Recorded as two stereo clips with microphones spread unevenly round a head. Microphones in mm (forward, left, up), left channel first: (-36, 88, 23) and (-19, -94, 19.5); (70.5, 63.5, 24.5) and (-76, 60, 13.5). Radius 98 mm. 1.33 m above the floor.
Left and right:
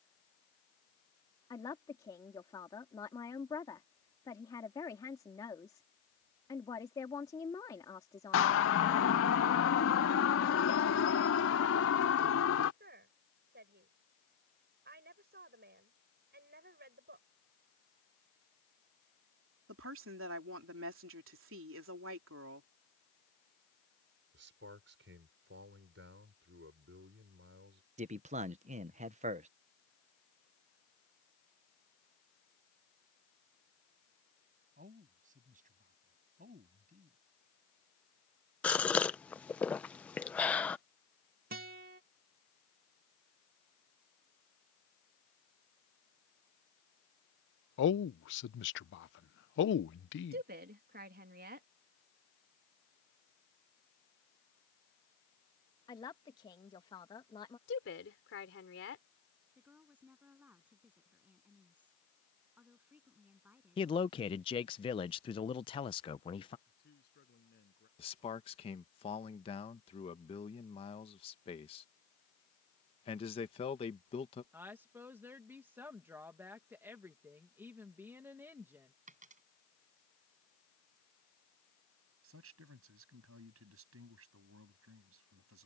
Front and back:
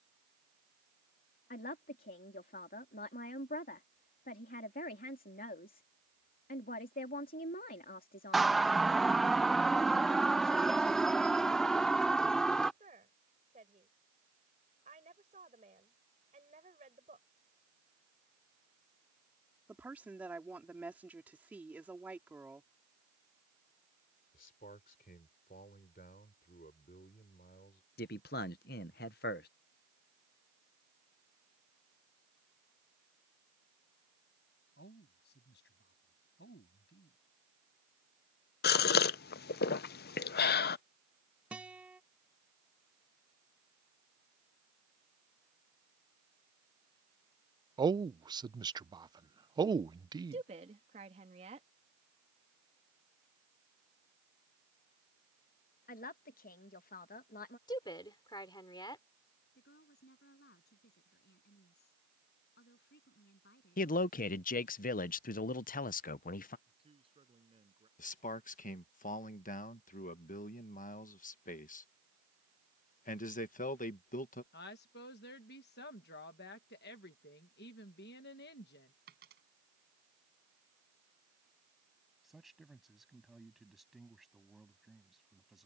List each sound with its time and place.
1.5 s a man speaking: 20° left
8.3 s a siren: 95° left; by 12.7 s 85° left
12.8 s a woman speaking: 120° right
19.7 s a woman speaking: 95° right
24.3 s a man speaking: 50° right
28.0 s a man speaking: 30° right
34.8 s a man speaking: 30° right
38.6 s a gasp: 10° left
41.5 s a guitar: 95° right
47.8 s a man speaking: 120° left
50.3 s a woman speaking: 120° right
55.9 s a man speaking: 25° left
57.7 s a woman speaking: 60° left
59.5 s a woman speaking: straight ahead
63.8 s a man speaking: 30° left
66.7 s a man speaking: 130° left
68.0 s a man speaking: 30° left
74.5 s a woman speaking: 5° right
79.1 s a dropped coin: 135° right
82.2 s a man speaking: 90° right